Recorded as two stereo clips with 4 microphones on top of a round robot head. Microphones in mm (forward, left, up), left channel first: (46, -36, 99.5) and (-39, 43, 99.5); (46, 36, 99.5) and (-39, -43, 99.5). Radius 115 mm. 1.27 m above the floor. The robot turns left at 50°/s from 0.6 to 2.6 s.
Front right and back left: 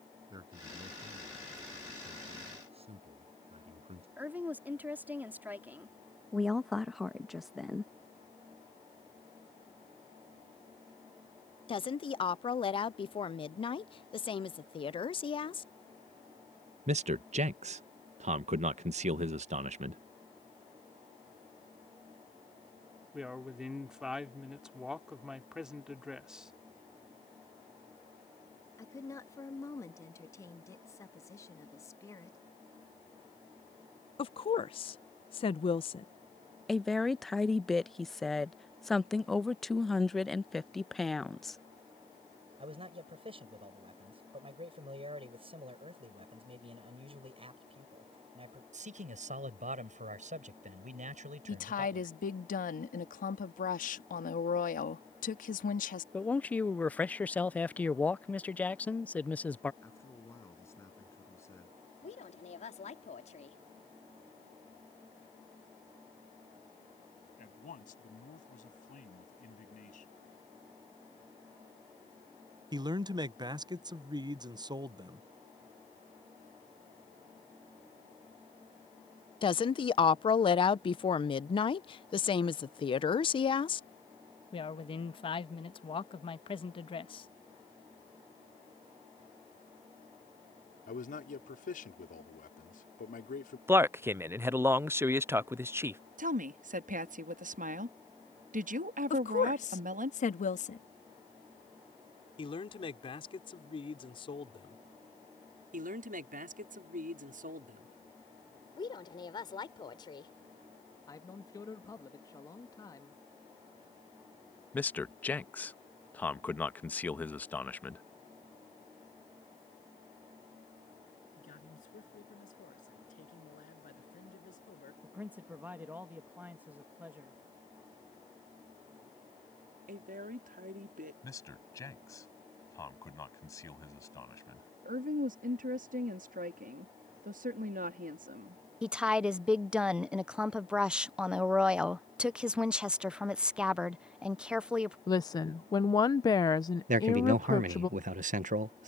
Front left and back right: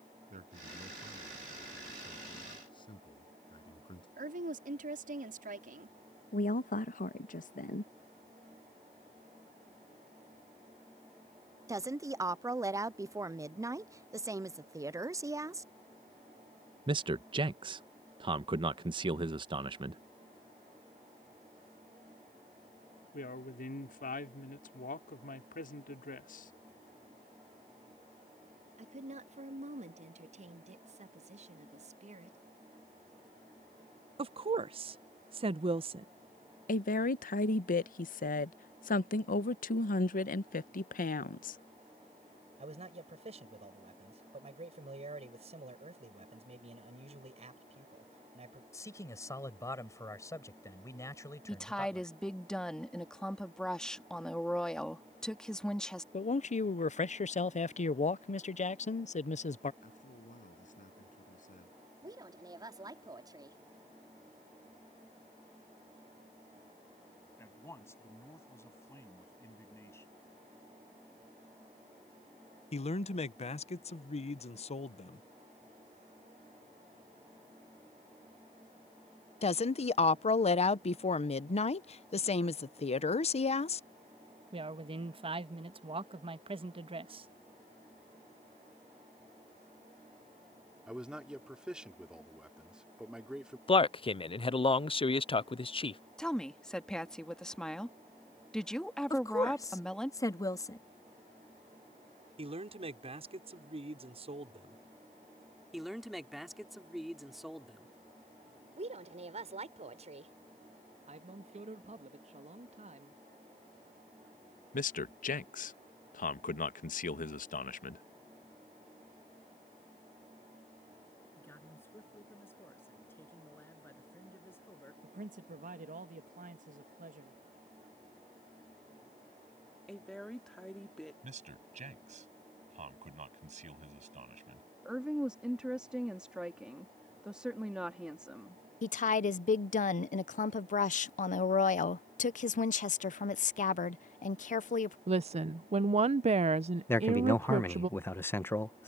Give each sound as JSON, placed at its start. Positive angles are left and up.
{"t": 0.3, "sound": "a man speaking", "azimuth_deg": -165}
{"t": 4.2, "sound": "a woman speaking", "azimuth_deg": -145}
{"t": 6.3, "sound": "a woman speaking", "azimuth_deg": 50}
{"t": 11.7, "sound": "a woman speaking", "azimuth_deg": -75}
{"t": 16.9, "sound": "a man speaking", "azimuth_deg": 170}
{"t": 23.1, "sound": "a woman speaking", "azimuth_deg": 50}
{"t": 28.8, "sound": "a woman speaking", "azimuth_deg": -110}
{"t": 34.2, "sound": "a woman speaking", "azimuth_deg": -90}
{"t": 36.7, "sound": "a woman speaking", "azimuth_deg": 45}
{"t": 42.6, "sound": "a man speaking", "azimuth_deg": -175}
{"t": 48.7, "sound": "a man speaking", "azimuth_deg": 110}
{"t": 51.5, "sound": "a woman speaking", "azimuth_deg": -40}
{"t": 56.1, "sound": "a man speaking", "azimuth_deg": 35}
{"t": 59.8, "sound": "a man speaking", "azimuth_deg": 25}
{"t": 62.0, "sound": "a woman speaking", "azimuth_deg": -75}
{"t": 67.4, "sound": "a man speaking", "azimuth_deg": -25}
{"t": 72.7, "sound": "a man speaking", "azimuth_deg": 80}
{"t": 79.4, "sound": "a woman speaking", "azimuth_deg": 5}
{"t": 84.5, "sound": "a woman speaking", "azimuth_deg": -90}
{"t": 90.9, "sound": "a man speaking", "azimuth_deg": -55}
{"t": 93.7, "sound": "a man speaking", "azimuth_deg": 70}
{"t": 96.2, "sound": "a woman speaking", "azimuth_deg": 130}
{"t": 99.1, "sound": "a woman speaking", "azimuth_deg": -20}
{"t": 102.4, "sound": "a man speaking", "azimuth_deg": -95}
{"t": 105.7, "sound": "a man speaking", "azimuth_deg": 135}
{"t": 108.8, "sound": "a woman speaking", "azimuth_deg": -100}
{"t": 111.1, "sound": "a man speaking", "azimuth_deg": -105}
{"t": 114.7, "sound": "a man speaking", "azimuth_deg": 35}
{"t": 121.4, "sound": "a man speaking", "azimuth_deg": -30}
{"t": 125.0, "sound": "a man speaking", "azimuth_deg": -145}
{"t": 129.9, "sound": "a woman speaking", "azimuth_deg": 130}
{"t": 131.2, "sound": "a man speaking", "azimuth_deg": -110}
{"t": 134.8, "sound": "a woman speaking", "azimuth_deg": 140}
{"t": 138.8, "sound": "a woman speaking", "azimuth_deg": 55}
{"t": 145.1, "sound": "a woman speaking", "azimuth_deg": -100}
{"t": 146.9, "sound": "a man speaking", "azimuth_deg": 115}